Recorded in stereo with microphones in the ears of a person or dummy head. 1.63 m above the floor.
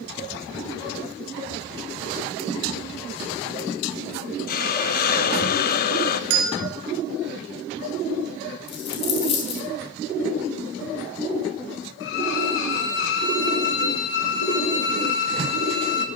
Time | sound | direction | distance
4.5 | a hiss | 45° left (ahead or behind) | 0.7 m
6.3 | a bell | 60° right (ahead or behind) | 2 m
8.7 | a dropped coin | 30° left (ahead or behind) | 3.5 m
12.0 | a violin | 65° left (ahead or behind) | 1.5 m